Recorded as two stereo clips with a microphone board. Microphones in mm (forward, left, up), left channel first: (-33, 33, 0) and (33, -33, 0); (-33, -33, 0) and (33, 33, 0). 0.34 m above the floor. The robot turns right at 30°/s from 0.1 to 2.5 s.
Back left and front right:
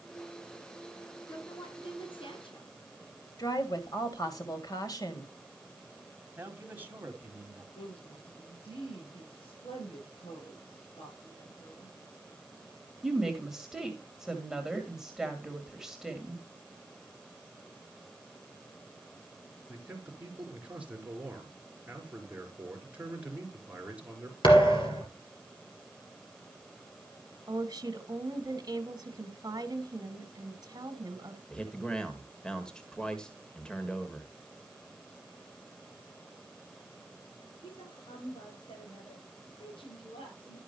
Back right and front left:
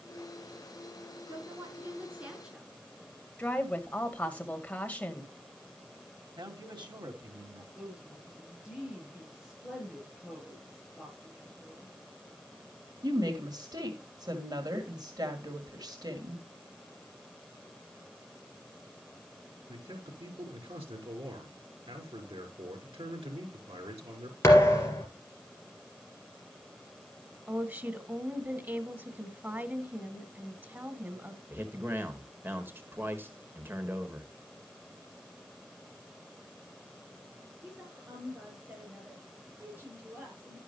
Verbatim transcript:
Don't know what to do next yet. Drive with all possible caution. You make a mistake, said another, and stabbed her with her sting. They kept the people they trusted alarmed. Alfred, therefore, determined to meet the pirates on their... Oh, if she'd only been able to confide in him and tell him of... They hit the ground, bounced twice, and turned over.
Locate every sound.
1.3 s a woman speaking: 90° left, 4 m; by 2.7 s 125° left, 4 m
3.4 s a woman speaking: 155° left, 2.0 m
6.4 s a man speaking: 20° left, 2 m
7.8 s a woman speaking: 125° left, 7 m
13.0 s a woman speaking: 40° left, 2 m
19.7 s a man speaking: 30° left, 4.5 m
24.4 s a thud: 165° left, 3 m
27.5 s a woman speaking: 15° right, 1.9 m
31.5 s a man speaking: 65° left, 1.4 m
37.6 s a woman speaking: 115° left, 7 m